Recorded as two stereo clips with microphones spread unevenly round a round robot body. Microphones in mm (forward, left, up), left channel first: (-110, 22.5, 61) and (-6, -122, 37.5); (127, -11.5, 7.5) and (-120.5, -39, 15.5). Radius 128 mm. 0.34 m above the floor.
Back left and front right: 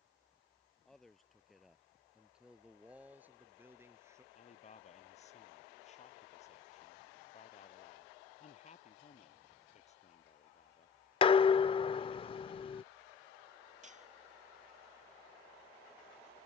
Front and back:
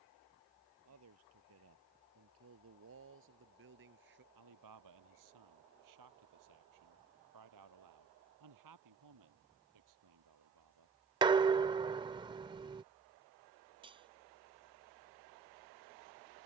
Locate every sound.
0.8 s a man speaking: 145° right; by 4.2 s 130° right
4.3 s a man speaking: 175° left
11.2 s dishes clattering: 145° left
13.8 s cutlery clinking: 105° right